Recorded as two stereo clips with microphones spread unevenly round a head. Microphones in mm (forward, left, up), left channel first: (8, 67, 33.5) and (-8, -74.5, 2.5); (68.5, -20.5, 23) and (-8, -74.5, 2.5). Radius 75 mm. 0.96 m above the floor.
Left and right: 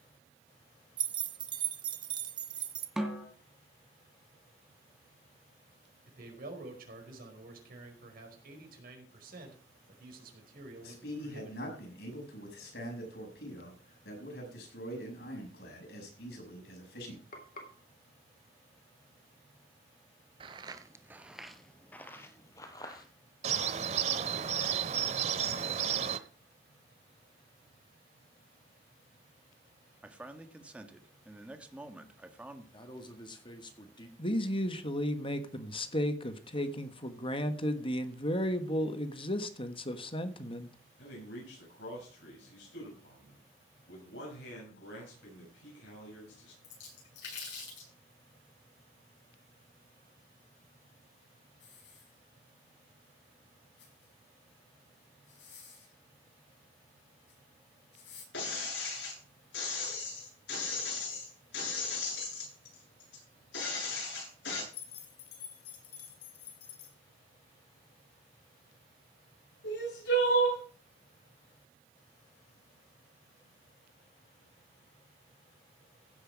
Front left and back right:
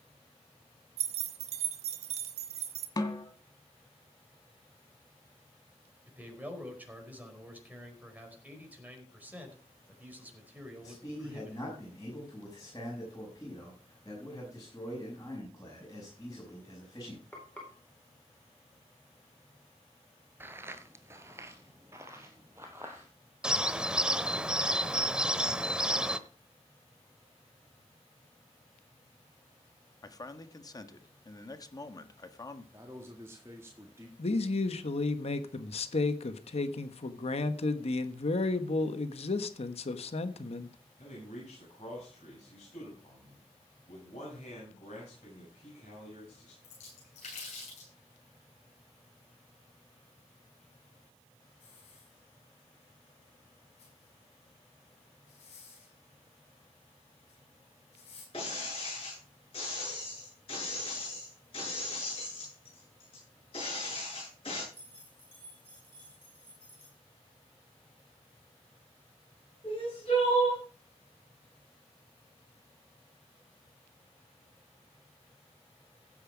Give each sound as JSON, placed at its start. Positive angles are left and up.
{"t": 1.0, "sound": "keys jangling", "azimuth_deg": -155, "distance_m": 1.1}
{"t": 3.0, "sound": "a snare drum", "azimuth_deg": -5, "distance_m": 2.0}
{"t": 6.1, "sound": "a man speaking", "azimuth_deg": -70, "distance_m": 4.5}
{"t": 10.8, "sound": "a man speaking", "azimuth_deg": 105, "distance_m": 6.0}
{"t": 17.3, "sound": "frying", "azimuth_deg": 120, "distance_m": 3.5}
{"t": 20.4, "sound": "footsteps", "azimuth_deg": -85, "distance_m": 0.9}
{"t": 23.4, "sound": "a bird", "azimuth_deg": -55, "distance_m": 0.9}
{"t": 30.0, "sound": "a man speaking", "azimuth_deg": -15, "distance_m": 1.6}
{"t": 32.7, "sound": "a man speaking", "azimuth_deg": 145, "distance_m": 1.9}
{"t": 34.2, "sound": "a man speaking", "azimuth_deg": 25, "distance_m": 1.4}
{"t": 41.0, "sound": "a man speaking", "azimuth_deg": 75, "distance_m": 7.0}
{"t": 46.6, "sound": "a splash", "azimuth_deg": 75, "distance_m": 9.0}
{"t": 51.6, "sound": "a hiss", "azimuth_deg": 75, "distance_m": 6.5}
{"t": 58.3, "sound": "breaking glass", "azimuth_deg": 90, "distance_m": 9.5}
{"t": 64.7, "sound": "keys jangling", "azimuth_deg": 110, "distance_m": 3.5}
{"t": 69.6, "sound": "crying", "azimuth_deg": 95, "distance_m": 7.5}